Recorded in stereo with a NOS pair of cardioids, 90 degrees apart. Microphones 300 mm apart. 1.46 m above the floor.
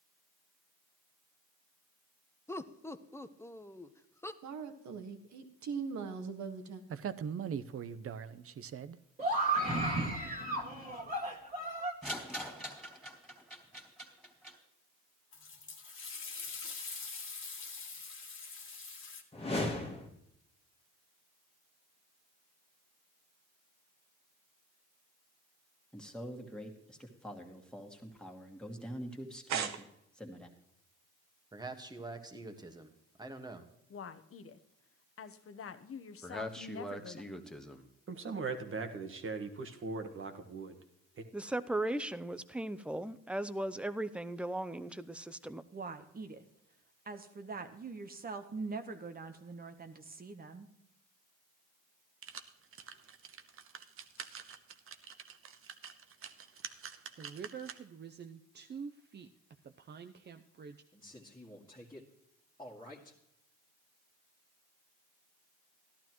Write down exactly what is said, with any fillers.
Far up the lake, eighteen miles above the town. I've got the money for you, darling, she said. And so the great Mister Fothergill falls from power and goes down into obscurity, said Madame. Perhaps she lacks egotism. I don't know. Why, Edith? As for that, you yourself... Perhaps she lacks egotism. From somewhere at the back of the shed, he pushed forward a block of wood. It... The separation was painful, as was everything belonging to the system. Why, Edith? As for that, you yourself never go down to the north end to see them. The river had risen two feet at the Pine Camp Bridge. And since he won't take it, all right.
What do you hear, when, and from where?
2.5 s laughter: 10° left, 0.9 m
4.4 s a woman speaking: 65° right, 1.7 m
6.9 s a man speaking: 50° right, 0.8 m
9.2 s a scream: 25° right, 1.9 m
12.0 s a rattle: straight ahead, 3 m
15.3 s a running tap: 45° left, 1.8 m
19.3 s a whoosh: 20° left, 1.9 m
25.9 s a man speaking: 5° left, 2 m
29.5 s tearing paper: 70° right, 1.0 m
31.5 s a man speaking: 15° right, 1.5 m
33.9 s a woman speaking: 50° left, 1.0 m
36.2 s a man speaking: straight ahead, 1.3 m
38.1 s a man speaking: 45° right, 1.6 m
41.3 s a woman speaking: 5° right, 0.5 m
45.7 s a woman speaking: 30° right, 1.1 m
52.2 s keys jangling: 50° right, 0.9 m
57.2 s a woman speaking: 35° right, 0.6 m
60.9 s a man speaking: 10° left, 2 m